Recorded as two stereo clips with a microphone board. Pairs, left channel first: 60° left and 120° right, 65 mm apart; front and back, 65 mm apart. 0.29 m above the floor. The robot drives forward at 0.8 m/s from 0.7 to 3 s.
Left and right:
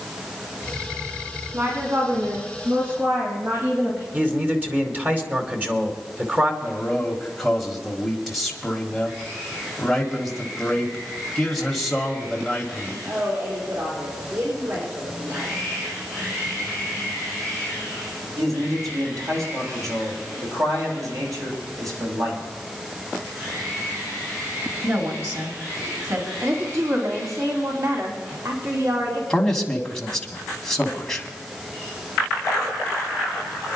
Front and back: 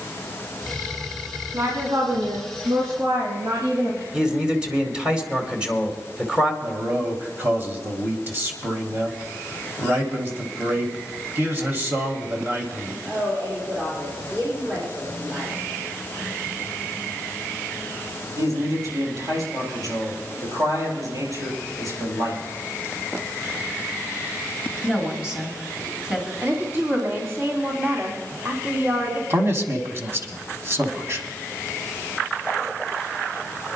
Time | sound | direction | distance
1.5 | a woman speaking | 165° right | 2 m
4.1 | a man speaking | 125° right | 1.5 m
6.6 | a man speaking | 145° left | 1.5 m
13.1 | a woman speaking | 130° right | 5.5 m
18.4 | a man speaking | 150° right | 7.5 m
24.8 | a woman speaking | 100° right | 3 m
26.4 | a woman speaking | 135° right | 2.5 m
29.3 | a man speaking | 140° left | 2 m